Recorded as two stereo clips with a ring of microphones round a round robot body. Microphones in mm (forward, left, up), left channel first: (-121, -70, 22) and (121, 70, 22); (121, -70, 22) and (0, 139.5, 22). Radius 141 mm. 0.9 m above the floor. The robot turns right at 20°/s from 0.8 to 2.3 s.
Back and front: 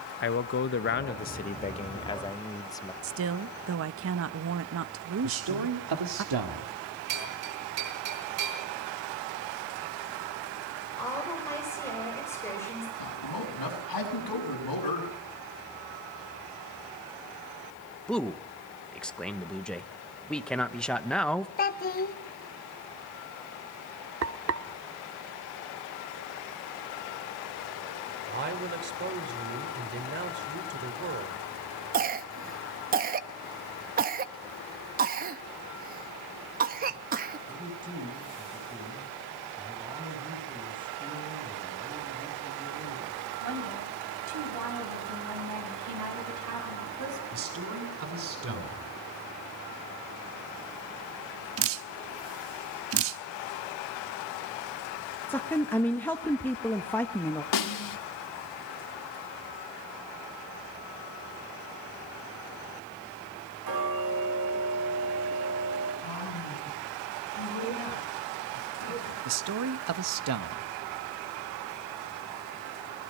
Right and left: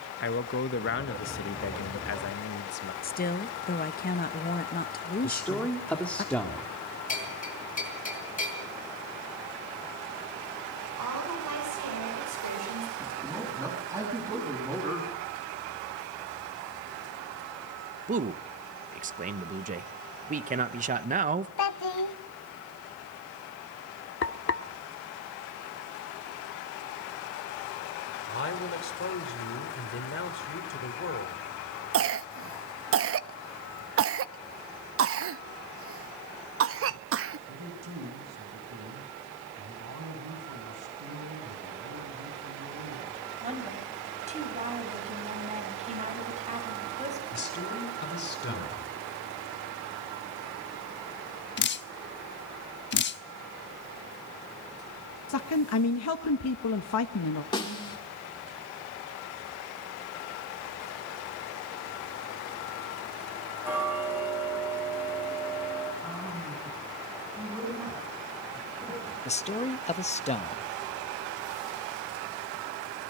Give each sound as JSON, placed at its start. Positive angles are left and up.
{"t": 0.2, "sound": "a man speaking", "azimuth_deg": -105, "distance_m": 0.6}
{"t": 3.0, "sound": "a woman speaking", "azimuth_deg": -10, "distance_m": 0.7}
{"t": 5.2, "sound": "a man speaking", "azimuth_deg": 25, "distance_m": 1.8}
{"t": 7.1, "sound": "a bell", "azimuth_deg": 0, "distance_m": 9.0}
{"t": 11.0, "sound": "a woman speaking", "azimuth_deg": 130, "distance_m": 4.5}
{"t": 13.0, "sound": "a man speaking", "azimuth_deg": -160, "distance_m": 6.5}
{"t": 18.1, "sound": "a man speaking", "azimuth_deg": 125, "distance_m": 0.8}
{"t": 21.6, "sound": "a child speaking", "azimuth_deg": -90, "distance_m": 0.7}
{"t": 24.2, "sound": "frying", "azimuth_deg": -20, "distance_m": 0.9}
{"t": 28.3, "sound": "a man speaking", "azimuth_deg": -25, "distance_m": 3.0}
{"t": 31.9, "sound": "a cough", "azimuth_deg": 90, "distance_m": 0.9}
{"t": 37.5, "sound": "a man speaking", "azimuth_deg": 105, "distance_m": 6.0}
{"t": 43.4, "sound": "a woman speaking", "azimuth_deg": 60, "distance_m": 6.0}
{"t": 47.3, "sound": "a man speaking", "azimuth_deg": -15, "distance_m": 6.5}
{"t": 51.6, "sound": "dripping", "azimuth_deg": -15, "distance_m": 1.0}
{"t": 55.3, "sound": "a woman speaking", "azimuth_deg": -65, "distance_m": 0.9}
{"t": 57.5, "sound": "a snare drum", "azimuth_deg": -135, "distance_m": 2.0}
{"t": 63.6, "sound": "ticking", "azimuth_deg": 40, "distance_m": 7.5}
{"t": 66.0, "sound": "a woman speaking", "azimuth_deg": -160, "distance_m": 8.0}
{"t": 69.2, "sound": "a man speaking", "azimuth_deg": 5, "distance_m": 0.9}